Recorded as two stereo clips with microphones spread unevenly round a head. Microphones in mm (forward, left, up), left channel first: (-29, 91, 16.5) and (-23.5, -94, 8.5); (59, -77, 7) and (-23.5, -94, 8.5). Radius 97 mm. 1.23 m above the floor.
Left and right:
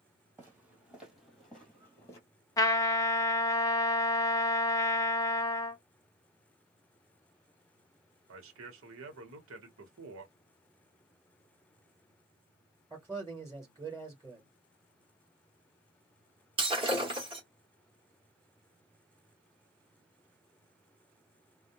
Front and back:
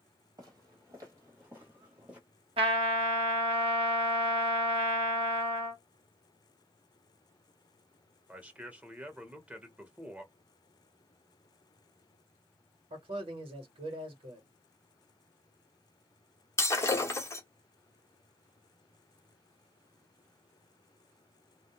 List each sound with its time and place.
0.4 s footsteps: 165° right, 1.6 m; by 2.2 s 135° left, 1.3 m
2.6 s a trumpet: 165° left, 0.9 m
8.3 s a man speaking: 95° right, 1.1 m
12.9 s a man speaking: 160° right, 1.1 m
16.6 s breaking glass: 35° right, 1.0 m